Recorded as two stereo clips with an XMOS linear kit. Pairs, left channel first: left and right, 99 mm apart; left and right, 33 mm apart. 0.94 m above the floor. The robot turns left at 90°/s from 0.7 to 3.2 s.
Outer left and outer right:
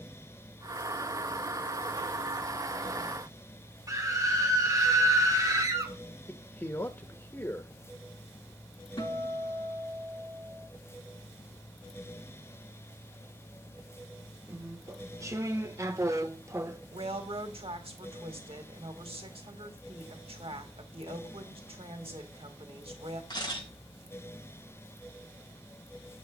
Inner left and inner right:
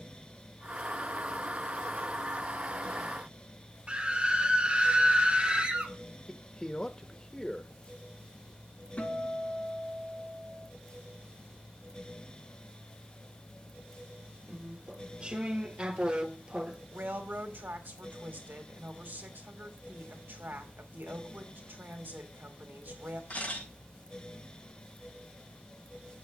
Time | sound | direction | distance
3.9 | a scream | 35° right (ahead or behind) | 2.5 m
6.3 | a man speaking | 30° left (ahead or behind) | 1.0 m
9.0 | a guitar | 45° left (ahead or behind) | 6 m
14.5 | chewing | 30° right (ahead or behind) | 0.9 m
16.9 | a woman speaking | 75° right (ahead or behind) | 2.5 m
23.3 | a camera shutter | 45° left (ahead or behind) | 6 m